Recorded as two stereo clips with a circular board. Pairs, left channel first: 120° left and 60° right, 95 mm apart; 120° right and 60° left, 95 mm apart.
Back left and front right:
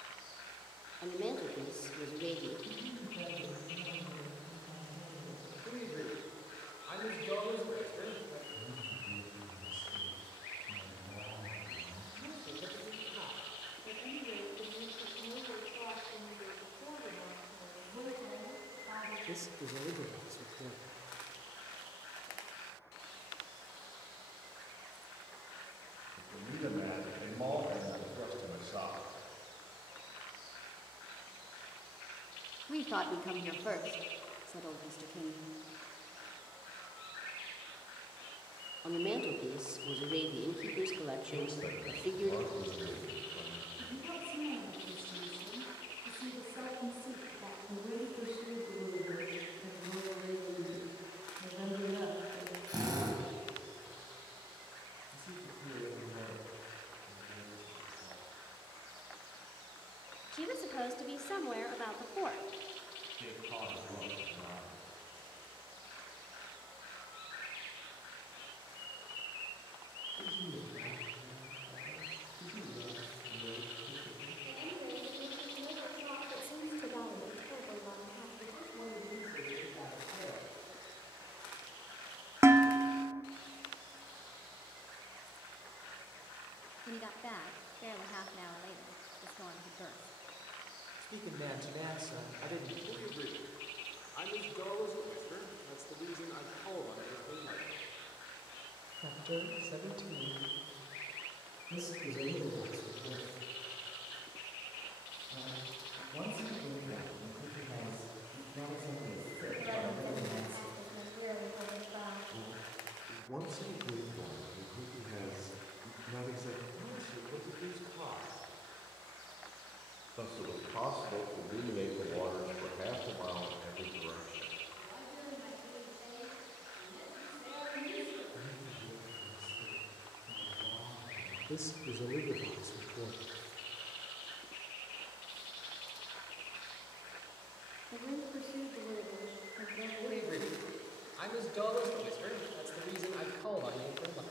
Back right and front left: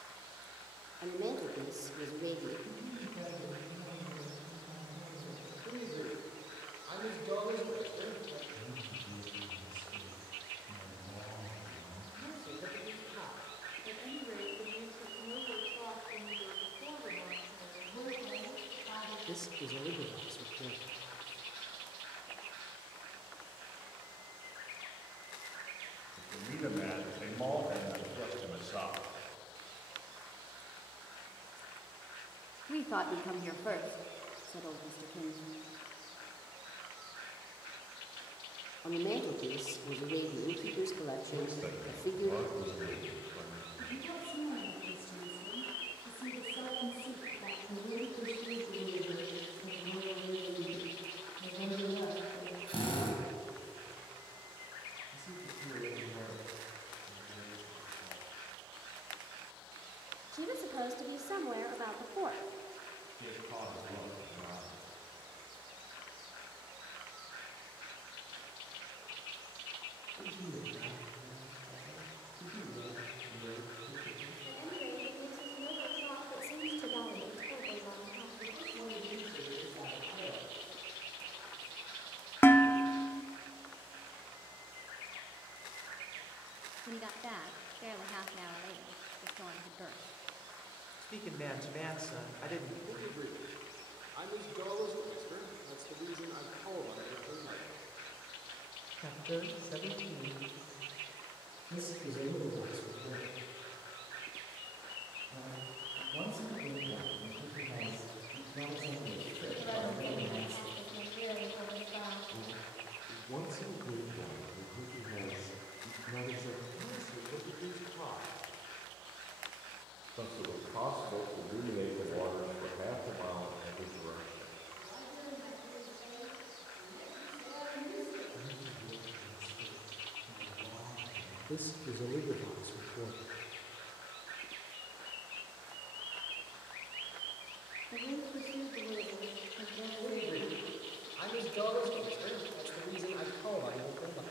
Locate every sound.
1.0 s a woman speaking: 45° left, 1.1 m
2.6 s a woman speaking: 85° left, 3 m
5.7 s a man speaking: 55° left, 2.0 m
8.5 s a man speaking: 75° right, 3.5 m
12.2 s a man speaking: 25° right, 1.3 m
13.8 s a woman speaking: 165° left, 1.2 m
17.9 s a woman speaking: 100° right, 5 m
19.3 s a man speaking: 40° right, 0.8 m
26.2 s a man speaking: 30° right, 2.5 m
32.7 s a woman speaking: 165° right, 0.9 m
38.8 s a woman speaking: 135° right, 1.0 m
41.3 s a man speaking: 135° left, 1.7 m
43.8 s a woman speaking: 125° right, 3.5 m
47.7 s a woman speaking: 135° right, 3.5 m
52.7 s a drill: 105° right, 2.5 m
55.1 s a man speaking: 65° right, 3.5 m
60.3 s a woman speaking: 40° left, 0.9 m
63.2 s a man speaking: 15° left, 2.5 m
70.2 s a man speaking: 45° right, 6 m
74.5 s a woman speaking: 70° right, 2.5 m
76.3 s a woman speaking: 175° right, 1.6 m
78.4 s a man speaking: 60° left, 4.5 m
82.4 s dishes clattering: 80° right, 0.6 m
86.9 s a woman speaking: 115° left, 0.8 m
91.0 s a man speaking: 45° right, 1.4 m
92.9 s a man speaking: 65° left, 1.3 m
99.0 s a woman speaking: 45° right, 1.5 m
101.7 s a man speaking: 70° left, 3.5 m
105.3 s a man speaking: 5° left, 3 m
109.6 s a woman speaking: 95° right, 2.5 m
112.3 s a man speaking: 140° right, 1.3 m
116.8 s a man speaking: 75° right, 1.8 m
120.2 s a man speaking: 25° left, 1.3 m
124.8 s a woman speaking: 10° left, 5 m
128.3 s a man speaking: 110° left, 1.9 m
131.5 s a man speaking: 175° left, 1.1 m
137.9 s a woman speaking: 125° right, 1.3 m
140.0 s a man speaking: 155° right, 1.9 m